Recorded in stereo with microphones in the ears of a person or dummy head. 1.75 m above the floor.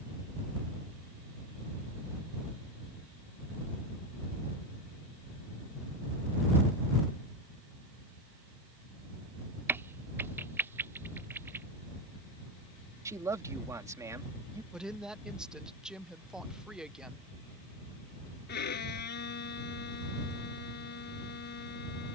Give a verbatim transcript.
She loved you once, ma'am. But in that instant, Jim had fought free again.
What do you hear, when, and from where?
9.7 s a crack: 15° right (ahead or behind)
13.1 s a man speaking: 10° right (ahead or behind)
14.7 s a woman speaking: centre (ahead or behind)
18.5 s a violin: 55° left (ahead or behind)